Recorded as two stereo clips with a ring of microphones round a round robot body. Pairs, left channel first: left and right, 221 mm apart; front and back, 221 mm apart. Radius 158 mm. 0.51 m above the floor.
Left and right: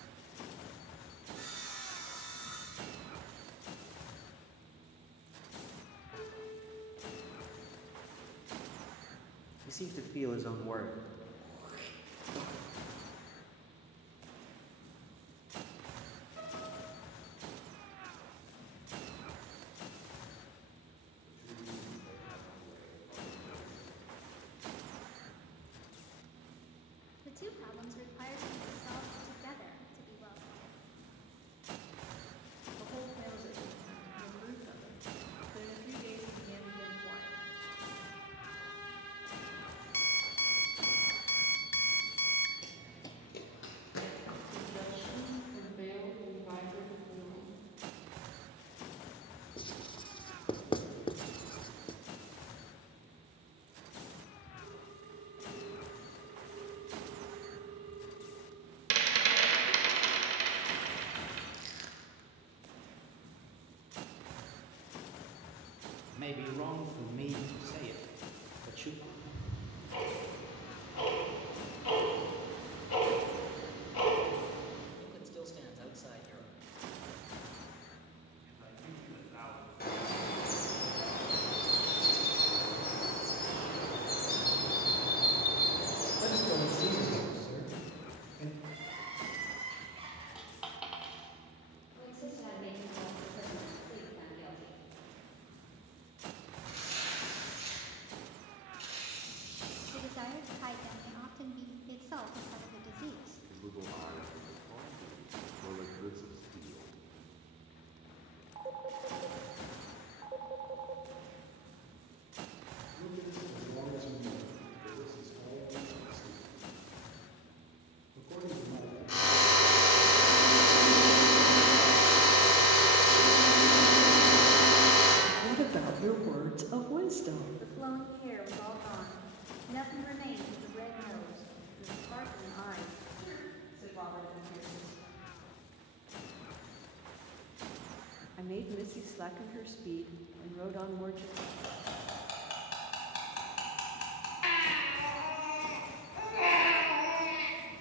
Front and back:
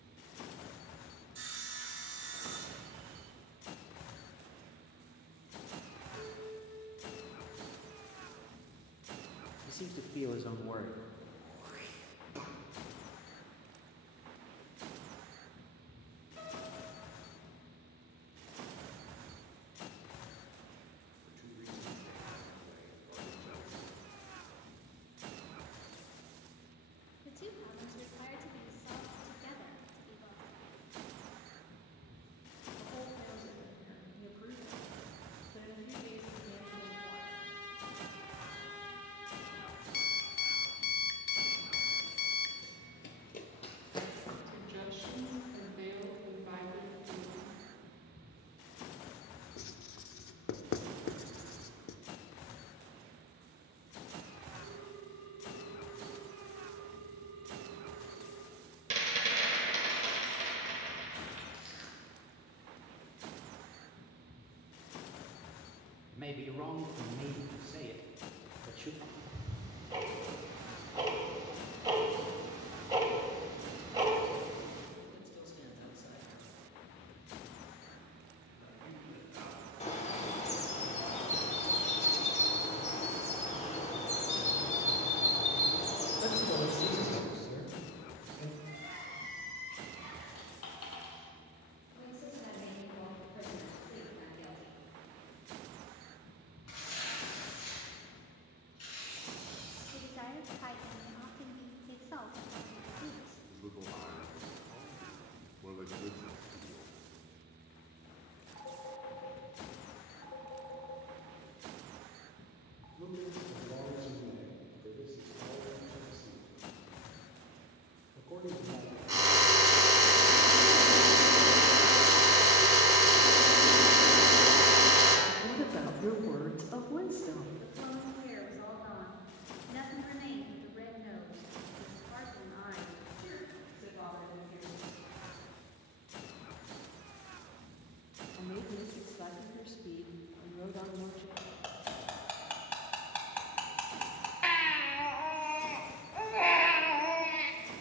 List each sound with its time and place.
1.4 s sawing: 175° left, 1.0 m
6.1 s a piano: 10° left, 2 m
9.7 s a man speaking: 30° left, 0.7 m
11.4 s throat clearing: 115° right, 0.8 m
16.4 s a piano: 135° right, 1.7 m
21.3 s a man speaking: 155° left, 1.6 m
27.2 s a woman speaking: 25° left, 0.9 m
32.8 s a woman speaking: 30° right, 1.0 m
36.6 s a trumpet: 80° left, 4 m
39.9 s an alarm clock: 15° left, 0.6 m
42.6 s running footsteps: 45° right, 0.8 m; by 44.4 s 75° left, 2.5 m
44.5 s a woman speaking: 170° left, 1.8 m
49.6 s writing: 20° left, 0.5 m
54.6 s a ringtone: 150° right, 0.8 m
58.9 s a rattle: 115° right, 0.9 m
61.5 s crushing: 100° right, 0.7 m
66.1 s a man speaking: 100° right, 0.9 m
69.0 s ticking: 105° left, 2.0 m
75.0 s a man speaking: straight ahead, 1.9 m
78.5 s a man speaking: 15° right, 4 m
79.8 s a bird: 55° left, 1.2 m
86.2 s a man speaking: 45° left, 1.8 m
88.6 s crying: 25° right, 3 m
90.3 s a dropped coin: 5° right, 1.9 m
92.0 s a woman speaking: 30° left, 2 m
96.7 s tearing paper: 25° right, 3.5 m
99.9 s a woman speaking: 50° right, 0.7 m
103.5 s a man speaking: 100° right, 0.6 m
108.5 s a phone ringing: 20° right, 1.1 m
113.0 s a man speaking: 95° right, 1.4 m
119.1 s a drill: 105° left, 2 m
125.3 s a woman speaking: 75° right, 0.7 m
127.6 s a woman speaking: 15° left, 1.6 m
133.2 s a woman speaking: 20° left, 3 m
138.4 s a woman speaking: 20° right, 0.7 m
141.4 s cutlery clinking: 85° left, 2 m
144.4 s a baby crying: 85° left, 1.2 m